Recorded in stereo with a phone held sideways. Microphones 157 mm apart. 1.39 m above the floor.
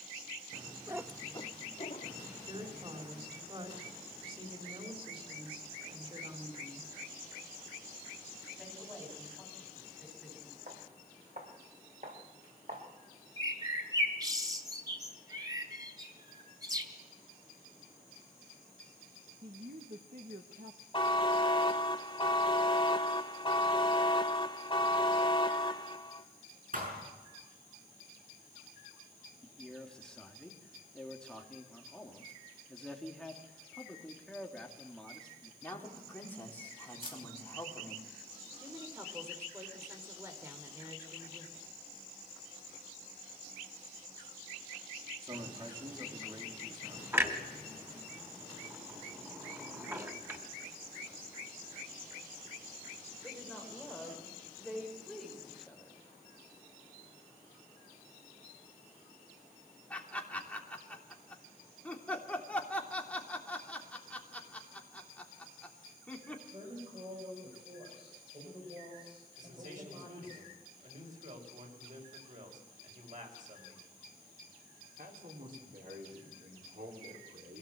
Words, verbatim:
Third follows, but receiving no assistance from Giovanni. Take away from He used the figure of Cap. Year of society, they were talking on almost as if he had publicly paragraphed a modest. Now that the princess had someone to help her make, too many couples exploit the sense of letdown that marriage brings you. Some impressions of the great peace. They did not love, they pleased each other. Curtain crawled over the floors, over the walls. The sensation was oozing, a new thrill to one who lived for thrills, and he laughed suddenly. That's almost married and bring home their prey.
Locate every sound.
0.9 s a cat meowing: 20° right (ahead or behind), 0.7 m; by 2.1 s 55° left (ahead or behind), 1.7 m
2.2 s a woman speaking: 40° right (ahead or behind), 4 m
8.6 s a man speaking: 10° right (ahead or behind), 9 m
10.7 s footsteps: 60° right (ahead or behind), 4.5 m
13.4 s a bird: 25° right (ahead or behind), 2 m
19.4 s a woman speaking: 70° right (ahead or behind), 1.3 m
20.9 s a buzzer: 30° left (ahead or behind), 1.5 m
26.7 s a thud: 60° right (ahead or behind), 6.5 m
29.4 s a man speaking: 5° left (ahead or behind), 2.5 m
35.6 s a man speaking: 10° left (ahead or behind), 5 m
37.0 s a camera shutter: 30° right (ahead or behind), 3.5 m
38.6 s a woman speaking: 15° right (ahead or behind), 4 m
45.2 s a man speaking: 25° right (ahead or behind), 2.5 m
47.1 s a clunk: 15° right (ahead or behind), 2.5 m
53.2 s a woman speaking: centre (ahead or behind), 4.5 m
59.9 s laughter: 10° left (ahead or behind), 3 m
66.5 s a woman speaking: 35° right (ahead or behind), 5.5 m
69.4 s a man speaking: 55° right (ahead or behind), 5.5 m
75.0 s a man speaking: 75° right (ahead or behind), 5 m